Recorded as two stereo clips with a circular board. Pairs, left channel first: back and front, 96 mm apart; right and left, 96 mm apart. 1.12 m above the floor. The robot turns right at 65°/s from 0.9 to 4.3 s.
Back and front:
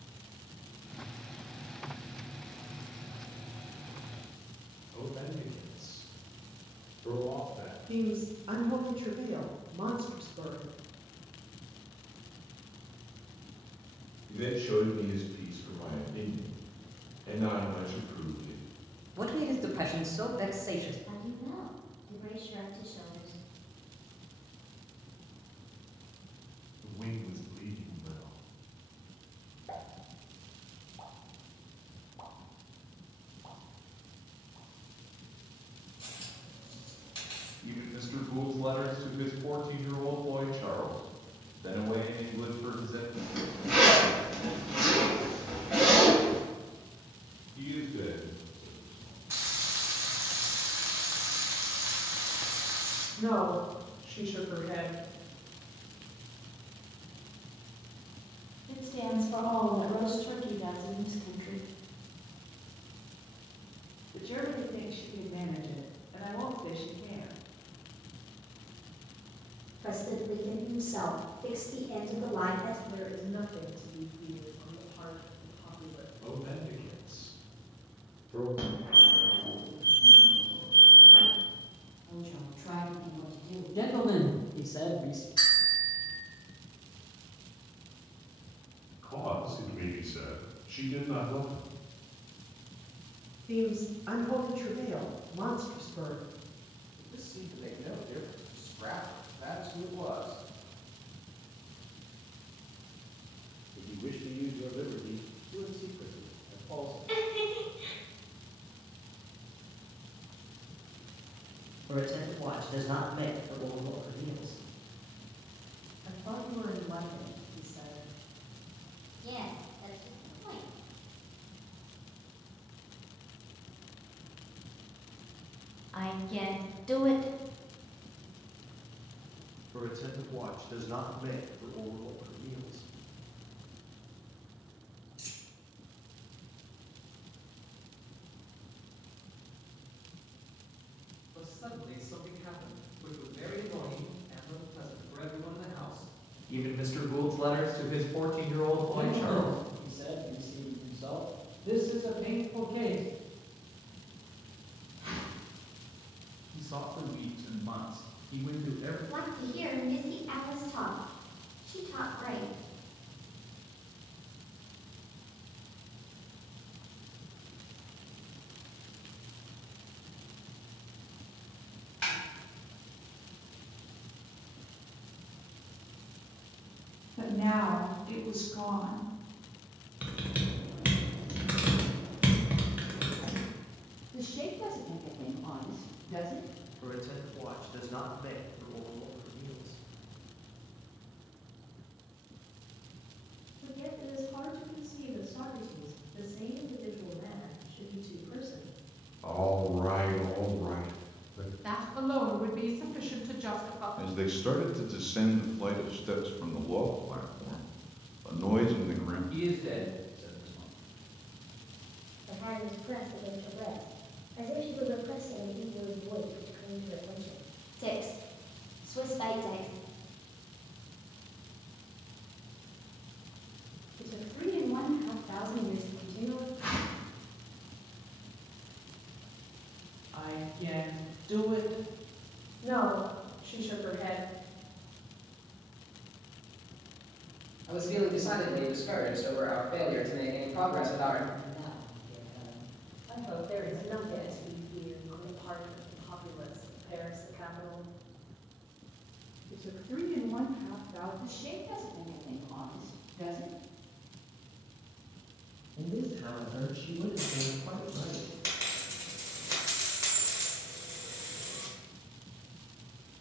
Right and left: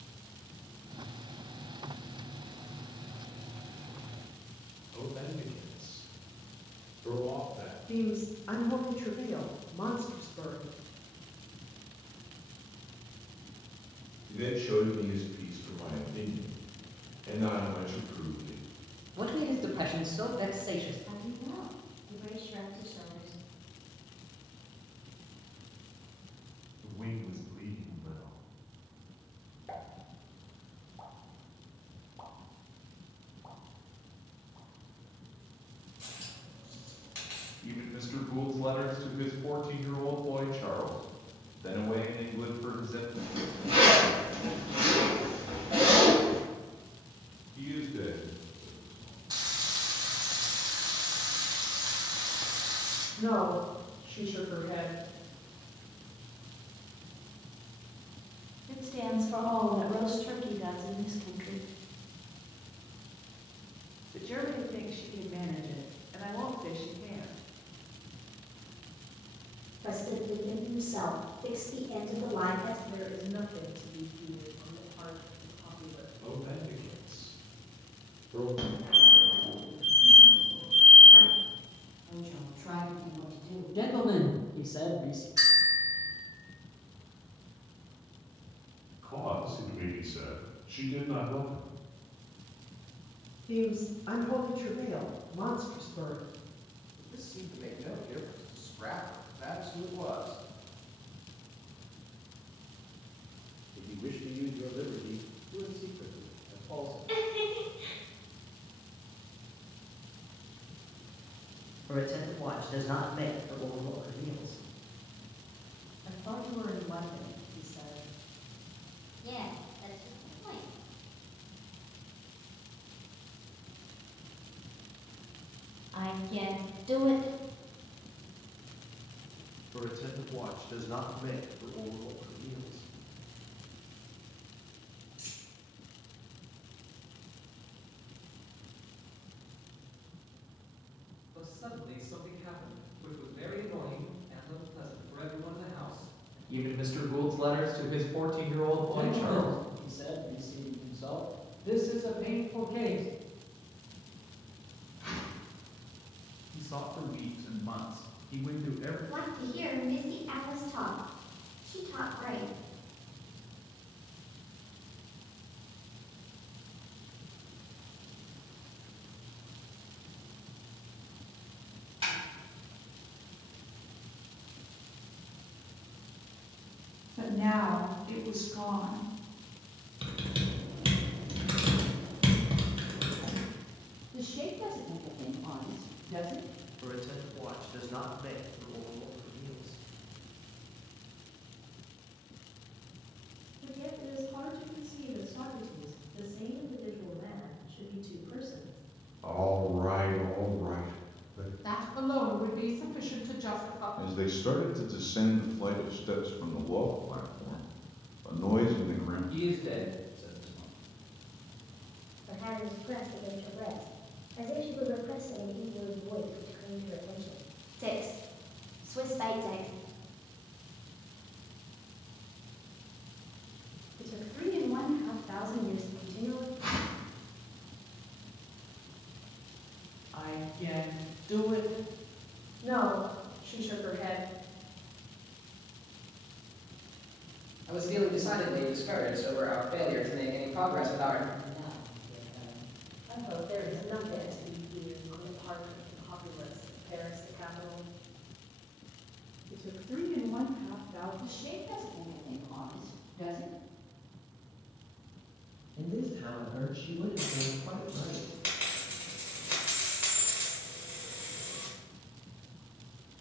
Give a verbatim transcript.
O mendicants, throw off that. Thieves, unholy travail, monstrous burden. Then showed me his piece for my opinion, and I much approved it. What made his depression so vexatious? I don't know. The boy shrugged his shoulders. The wing was bleeding a little. Even Mister Gould's letters to his fourteen-year-old boy, Charles, then away in England for his infant. He is dead. No, she shook her head. It stands for all that roast turkey does in this country. The jury thinks she can manage it, and I won't say she can't. Preston Lincoln himself fixed the end of the line at there is nothing to be feared on the part of the popular. Oh, mendicants. Throw Ojo tried to think what to do. Gentlemen, he said, recently. Cause, it may be said, she did not help him. Themes, unholy travail, monstrous burden. But this seemed to make no difference to Scrapper. That is who it was. If you wish to use your liberty, do it secretly, as Paul said. Her attentive watch does not make the woman lower her heels. I thought you were in London, he said. Yeah, that's just the point. I can't do it. Her attentive watch does not make her overlook her meals. But suddenly something happened, which was very annoying and unpleasant for everyone in the house. Even Mister Gould's letters to his fourteen-year-old boy, Charles, he said, reseating himself. This is a painful case. He sought for weeks and months. He went through every... like to hear Missy Alice talk. She talked great. But now it was gone. The shape doesn't make a thing honest, does it? Her attentive watch does not make her overlook her meals. But yet it is hard to conceive that Socrates, the same individual man, should be two persons. All right, all right. But that alone would be sufficient to justify... As they started to descend the flight of steps from the law platform, a noise in the ground... He is dead, said Miss Monk. Her hand was pressed against her breast, as if she were repressing an inward voice which claimed her attention. Six. Swiss spades eggs. It took three and one half thousand years of continual... I can't do it. No, she shook her head. I was feeling decidedly discouraged over our failure to make any progress with our... Now, my dear Helen, I thought there is nothing to be feared on the part of the populace of Paris, the capital. It took three and one half thousand... The shape doesn't make a thing honest, does it? In this, however, she would have been quite right.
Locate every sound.
4.9 s a man speaking: 160° right, 0.9 m
7.9 s a woman speaking: 20° right, 0.7 m
14.3 s a man speaking: 140° left, 1.7 m
19.2 s a man speaking: 55° left, 0.6 m
21.1 s a woman speaking: 160° left, 1.5 m
26.8 s a man speaking: 135° left, 0.7 m
29.7 s a pop: 170° right, 0.9 m
36.0 s a dropped coin: 155° left, 1.8 m
37.6 s a man speaking: 40° right, 0.8 m
43.1 s a zipper: 90° left, 1.2 m
47.5 s a man speaking: 175° left, 1.1 m
49.3 s frying: 60° left, 0.6 m
53.2 s a woman speaking: 95° right, 1.2 m
58.7 s a woman speaking: 170° left, 0.8 m
64.1 s a woman speaking: 170° right, 0.6 m
69.8 s a woman speaking: 105° left, 1.3 m
72.9 s a woman speaking: 140° left, 1.3 m
76.2 s a man speaking: 95° left, 1.4 m
78.6 s a fire alarm: straight ahead, 1.0 m
82.1 s a woman speaking: 155° left, 1.4 m
83.8 s a man speaking: 130° right, 0.6 m
85.4 s a bell: 145° left, 1.6 m
89.0 s a man speaking: 110° left, 1.9 m
93.5 s a woman speaking: 80° right, 1.4 m
97.0 s a man speaking: 5° right, 1.3 m
103.8 s a man speaking: 160° left, 1.9 m
107.1 s a giggle: 100° left, 1.7 m
111.9 s a man speaking: 20° right, 0.8 m
116.0 s a woman speaking: 35° right, 1.2 m
119.2 s a woman speaking: 45° right, 0.9 m
125.9 s a woman speaking: 95° left, 0.6 m
129.7 s a man speaking: 45° right, 0.7 m
135.2 s a dropped coin: 30° left, 1.2 m
141.3 s a man speaking: 120° left, 1.5 m
146.5 s a man speaking: 125° left, 1.0 m
148.9 s a man speaking: 30° right, 1.1 m
155.0 s a whoosh: 10° right, 1.2 m
156.5 s a man speaking: 30° right, 0.6 m
159.1 s a woman speaking: 140° left, 1.9 m
172.0 s a snare drum: 105° left, 1.6 m
177.2 s a woman speaking: 155° left, 1.7 m
180.0 s typing on a keyboard: 70° left, 0.5 m
184.1 s a woman speaking: 130° left, 0.7 m
186.8 s a man speaking: 165° left, 0.7 m
193.6 s a woman speaking: 125° left, 1.6 m
199.2 s a man speaking: 120° left, 0.7 m
201.6 s a woman speaking: 80° right, 0.8 m
204.0 s a man speaking: 85° right, 0.6 m
209.3 s a man speaking: 80° right, 1.3 m
212.3 s a woman speaking: 45° right, 1.2 m
217.8 s a woman speaking: 160° left, 0.8 m
224.0 s a woman speaking: 175° right, 1.1 m
226.6 s a whoosh: 110° left, 2.0 m
230.1 s a woman speaking: 30° right, 1.0 m
232.6 s a woman speaking: 140° left, 1.8 m
237.7 s a man speaking: 140° left, 1.8 m
241.4 s a man speaking: 130° left, 1.7 m
243.4 s a woman speaking: 130° left, 1.7 m
249.5 s a woman speaking: 135° left, 1.2 m
251.2 s a woman speaking: 60° right, 1.3 m
255.8 s a woman speaking: 50° left, 0.8 m
257.2 s a dropped coin: 35° left, 1.0 m